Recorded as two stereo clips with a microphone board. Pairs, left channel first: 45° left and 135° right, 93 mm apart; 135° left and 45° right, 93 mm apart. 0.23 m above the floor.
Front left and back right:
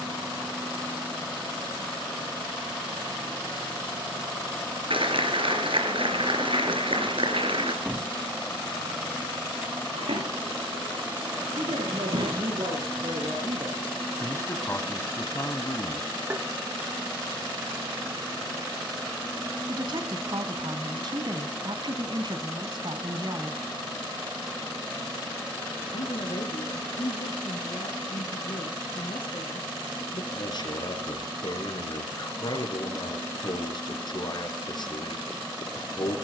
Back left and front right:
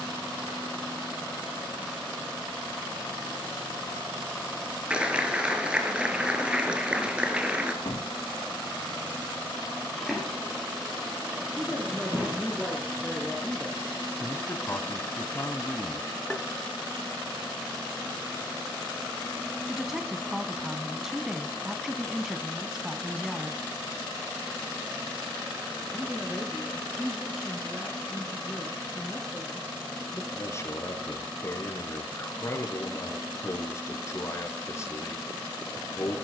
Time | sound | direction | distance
4.9 | a clap | 125° right | 2.5 m
7.8 | a cupboard door | 150° left | 0.7 m
9.9 | footsteps | 135° right | 8.5 m
11.6 | a woman speaking | 130° right | 4 m
14.2 | a man speaking | 85° left | 1.4 m
16.3 | tapping | 160° right | 0.7 m
19.7 | a woman speaking | 130° right | 1.6 m
25.9 | a woman speaking | 50° left | 3 m
30.3 | a man speaking | 80° left | 4 m